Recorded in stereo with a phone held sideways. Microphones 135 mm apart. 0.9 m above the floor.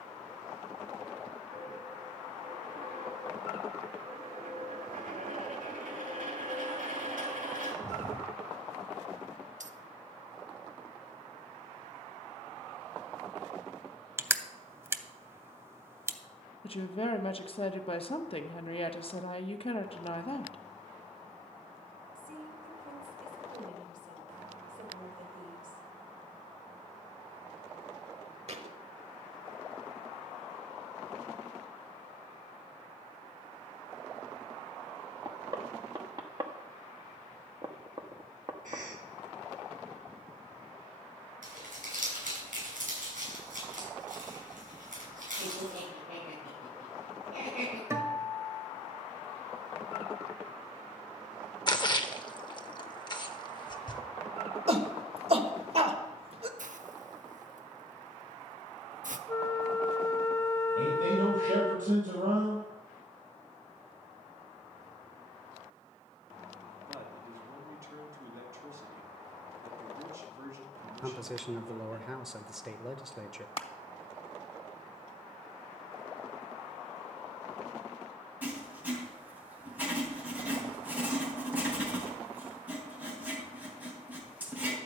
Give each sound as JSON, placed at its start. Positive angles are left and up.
{"t": 1.5, "sound": "a dropped coin", "side_deg": -80, "distance_m": 2.5}
{"t": 7.8, "sound": "a thud", "side_deg": -70, "distance_m": 3.5}
{"t": 9.6, "sound": "keys jangling", "side_deg": -70, "distance_m": 0.5}
{"t": 14.2, "sound": "crushing", "side_deg": -20, "distance_m": 0.6}
{"t": 16.6, "sound": "a woman speaking", "side_deg": 45, "distance_m": 0.8}
{"t": 22.1, "sound": "a woman speaking", "side_deg": -75, "distance_m": 2.5}
{"t": 28.5, "sound": "a thud", "side_deg": -50, "distance_m": 0.9}
{"t": 35.2, "sound": "knocking", "side_deg": -30, "distance_m": 1.0}
{"t": 38.6, "sound": "a cough", "side_deg": -75, "distance_m": 5.5}
{"t": 41.4, "sound": "crumpling", "side_deg": -80, "distance_m": 5.5}
{"t": 45.4, "sound": "laughter", "side_deg": -65, "distance_m": 5.5}
{"t": 47.9, "sound": "a guitar", "side_deg": -20, "distance_m": 1.9}
{"t": 51.7, "sound": "a splash", "side_deg": 35, "distance_m": 0.7}
{"t": 54.7, "sound": "a shout", "side_deg": -45, "distance_m": 1.0}
{"t": 56.6, "sound": "a hiss", "side_deg": -70, "distance_m": 0.7}
{"t": 59.3, "sound": "a flute", "side_deg": 20, "distance_m": 0.7}
{"t": 60.8, "sound": "a man speaking", "side_deg": -80, "distance_m": 5.0}
{"t": 66.9, "sound": "a man speaking", "side_deg": -20, "distance_m": 1.8}
{"t": 71.0, "sound": "a man speaking", "side_deg": 0, "distance_m": 0.6}
{"t": 73.6, "sound": "crushing", "side_deg": 40, "distance_m": 0.8}
{"t": 78.4, "sound": "writing", "side_deg": -10, "distance_m": 3.0}